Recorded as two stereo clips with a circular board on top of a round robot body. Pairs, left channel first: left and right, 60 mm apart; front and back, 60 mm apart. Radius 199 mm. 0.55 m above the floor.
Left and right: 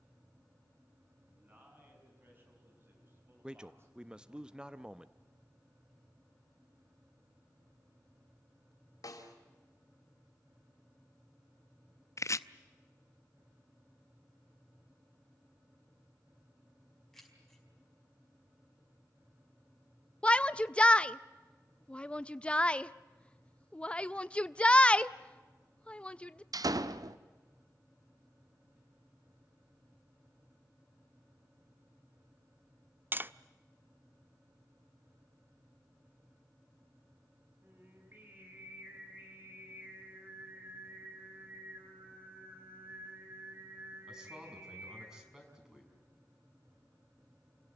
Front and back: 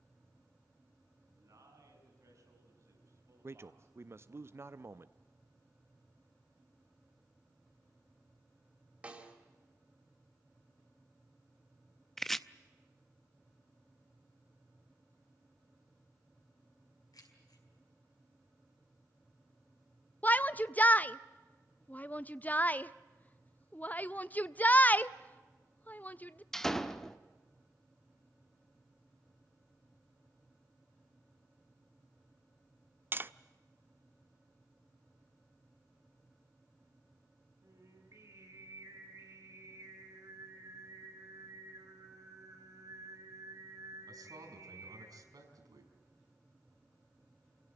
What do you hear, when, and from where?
1.2 s a man speaking: 150° right, 8 m; by 4.4 s 130° right, 4 m
3.4 s a man speaking: 160° right, 0.8 m
9.0 s a snare drum: 110° left, 3 m
12.2 s chopping: 85° left, 0.8 m
17.1 s keys jangling: 5° left, 4.5 m
20.2 s a shout: 35° left, 0.6 m
26.5 s a door slam: 85° right, 0.9 m
33.1 s tapping: 135° right, 0.8 m
37.6 s singing: 145° right, 4 m
44.1 s a man speaking: 170° right, 6 m